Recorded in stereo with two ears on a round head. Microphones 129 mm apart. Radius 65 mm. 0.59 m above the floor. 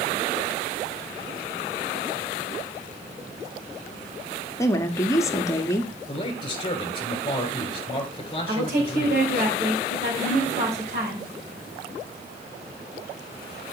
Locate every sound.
4.6 s a woman speaking: 20° left (ahead or behind), 0.9 m
6.1 s a man speaking: 35° left (ahead or behind), 3 m
8.5 s a woman speaking: 60° right (ahead or behind), 3 m